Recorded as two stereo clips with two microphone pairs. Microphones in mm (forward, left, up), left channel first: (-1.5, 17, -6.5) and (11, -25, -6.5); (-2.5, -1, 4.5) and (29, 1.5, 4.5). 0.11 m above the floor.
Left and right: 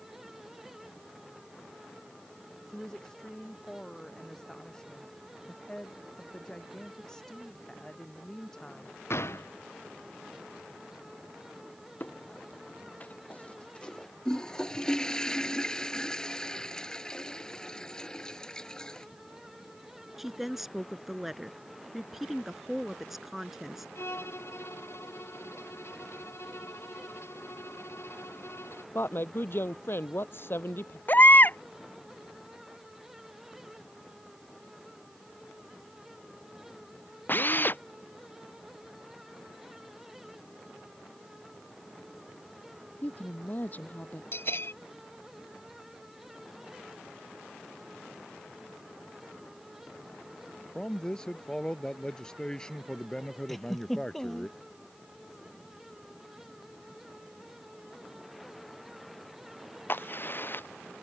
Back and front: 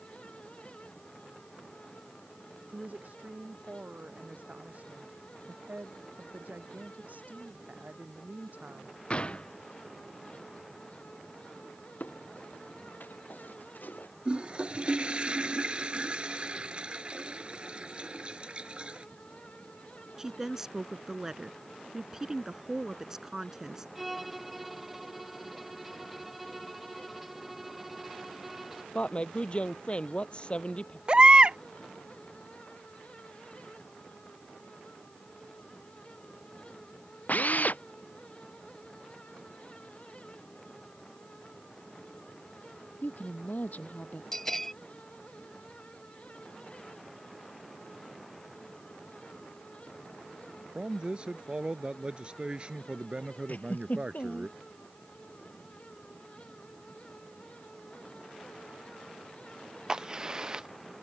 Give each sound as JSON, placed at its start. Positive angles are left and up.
{"t": 2.7, "sound": "a woman speaking", "azimuth_deg": 30}
{"t": 9.1, "sound": "a gunshot", "azimuth_deg": 125}
{"t": 12.0, "sound": "footsteps", "azimuth_deg": 155}
{"t": 14.2, "sound": "a toilet flushing", "azimuth_deg": 40}
{"t": 20.2, "sound": "a woman speaking", "azimuth_deg": -5}
{"t": 23.9, "sound": "a violin", "azimuth_deg": 85}
{"t": 28.9, "sound": "a woman speaking", "azimuth_deg": 130}
{"t": 31.1, "sound": "a baby crying", "azimuth_deg": 60}
{"t": 37.3, "sound": "a drill", "azimuth_deg": 150}
{"t": 43.0, "sound": "a woman speaking", "azimuth_deg": 155}
{"t": 44.3, "sound": "a bell", "azimuth_deg": 105}
{"t": 50.8, "sound": "a man speaking", "azimuth_deg": 40}
{"t": 53.5, "sound": "a giggle", "azimuth_deg": -165}
{"t": 59.9, "sound": "a crack", "azimuth_deg": 70}